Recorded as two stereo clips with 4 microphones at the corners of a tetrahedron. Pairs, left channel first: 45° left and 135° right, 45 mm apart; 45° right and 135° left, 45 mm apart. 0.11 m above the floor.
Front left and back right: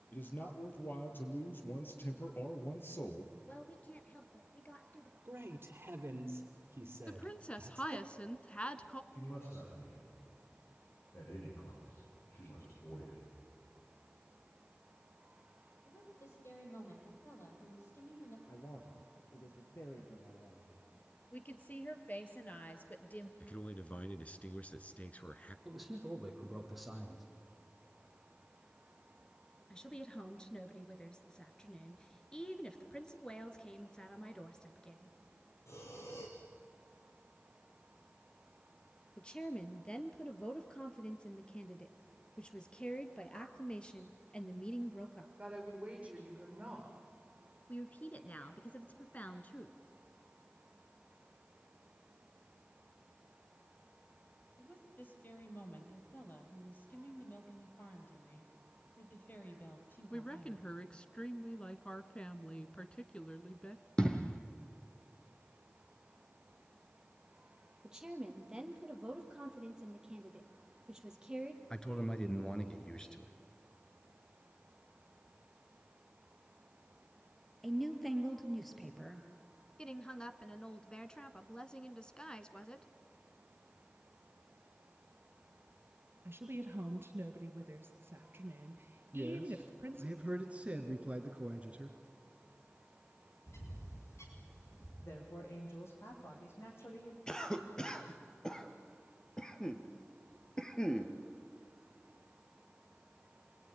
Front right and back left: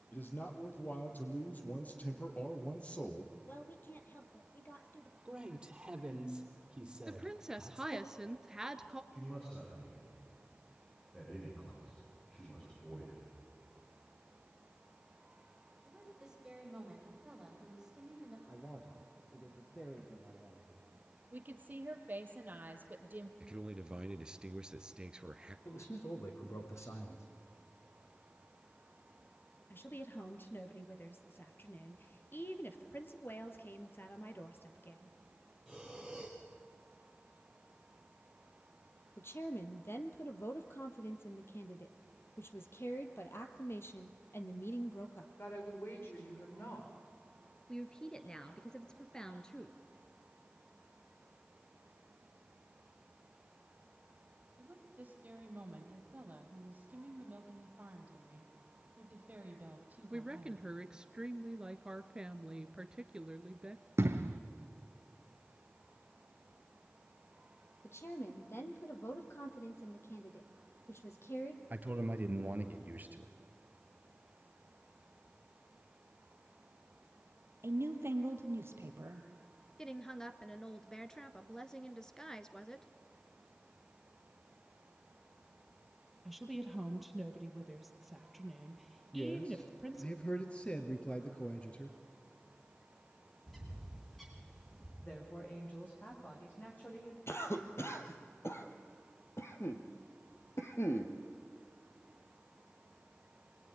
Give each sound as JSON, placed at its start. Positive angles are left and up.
{"t": 0.1, "sound": "a man speaking", "azimuth_deg": 0, "distance_m": 4.0}
{"t": 3.5, "sound": "a woman speaking", "azimuth_deg": -10, "distance_m": 2.5}
{"t": 5.2, "sound": "a man speaking", "azimuth_deg": -155, "distance_m": 2.5}
{"t": 7.1, "sound": "a woman speaking", "azimuth_deg": 75, "distance_m": 1.2}
{"t": 9.1, "sound": "a man speaking", "azimuth_deg": 25, "distance_m": 8.5}
{"t": 15.8, "sound": "a woman speaking", "azimuth_deg": 60, "distance_m": 6.0}
{"t": 18.5, "sound": "a man speaking", "azimuth_deg": 25, "distance_m": 3.0}
{"t": 21.3, "sound": "a woman speaking", "azimuth_deg": 90, "distance_m": 2.5}
{"t": 23.4, "sound": "a man speaking", "azimuth_deg": 75, "distance_m": 1.3}
{"t": 25.6, "sound": "a man speaking", "azimuth_deg": -50, "distance_m": 5.0}
{"t": 29.7, "sound": "a woman speaking", "azimuth_deg": -25, "distance_m": 2.0}
{"t": 35.7, "sound": "breathing", "azimuth_deg": 45, "distance_m": 4.5}
{"t": 39.2, "sound": "a woman speaking", "azimuth_deg": -25, "distance_m": 2.0}
{"t": 45.4, "sound": "a woman speaking", "azimuth_deg": -75, "distance_m": 7.5}
{"t": 47.7, "sound": "a woman speaking", "azimuth_deg": 20, "distance_m": 1.5}
{"t": 54.6, "sound": "a woman speaking", "azimuth_deg": 85, "distance_m": 4.0}
{"t": 60.1, "sound": "a woman speaking", "azimuth_deg": 85, "distance_m": 1.1}
{"t": 64.0, "sound": "an explosion", "azimuth_deg": 115, "distance_m": 1.8}
{"t": 67.8, "sound": "a woman speaking", "azimuth_deg": -65, "distance_m": 3.0}
{"t": 71.7, "sound": "a man speaking", "azimuth_deg": 110, "distance_m": 2.5}
{"t": 77.6, "sound": "a woman speaking", "azimuth_deg": 130, "distance_m": 2.5}
{"t": 79.8, "sound": "a woman speaking", "azimuth_deg": 10, "distance_m": 1.1}
{"t": 86.2, "sound": "a woman speaking", "azimuth_deg": -135, "distance_m": 2.0}
{"t": 89.1, "sound": "a man speaking", "azimuth_deg": -95, "distance_m": 2.0}
{"t": 93.5, "sound": "a bird", "azimuth_deg": 40, "distance_m": 7.0}
{"t": 95.0, "sound": "a man speaking", "azimuth_deg": 15, "distance_m": 7.0}
{"t": 97.3, "sound": "a cough", "azimuth_deg": -30, "distance_m": 2.5}